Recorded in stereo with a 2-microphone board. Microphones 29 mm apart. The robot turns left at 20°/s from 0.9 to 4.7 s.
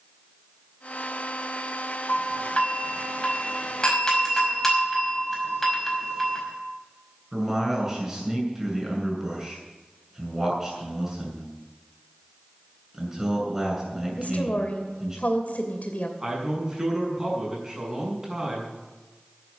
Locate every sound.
2.1 s a doorbell: 60° left, 5 m; by 6.4 s 5° left, 5 m
7.3 s a man speaking: 20° right (ahead or behind), 7.5 m
14.2 s a woman speaking: 65° left (ahead or behind), 3 m
16.2 s a man speaking: 25° right (ahead or behind), 7 m